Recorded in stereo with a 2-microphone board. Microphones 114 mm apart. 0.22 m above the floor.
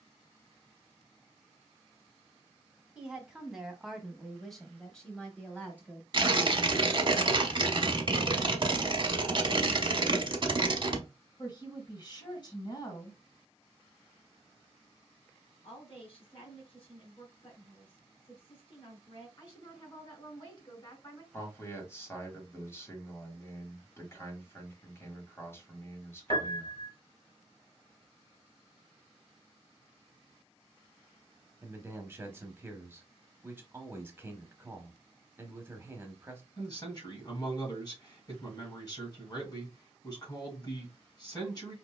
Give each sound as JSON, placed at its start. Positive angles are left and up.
{"t": 3.0, "sound": "a woman speaking", "side_deg": -10, "distance_m": 1.4}
{"t": 6.1, "sound": "tearing paper", "side_deg": -45, "distance_m": 0.9}
{"t": 11.4, "sound": "a woman speaking", "side_deg": 40, "distance_m": 1.8}
{"t": 15.6, "sound": "a woman speaking", "side_deg": 55, "distance_m": 2.5}
{"t": 19.4, "sound": "a woman speaking", "side_deg": 40, "distance_m": 2.5}
{"t": 21.3, "sound": "a man speaking", "side_deg": 20, "distance_m": 1.5}
{"t": 26.3, "sound": "a piano", "side_deg": 40, "distance_m": 1.7}
{"t": 31.6, "sound": "a man speaking", "side_deg": -20, "distance_m": 1.0}
{"t": 36.6, "sound": "a man speaking", "side_deg": 35, "distance_m": 2.5}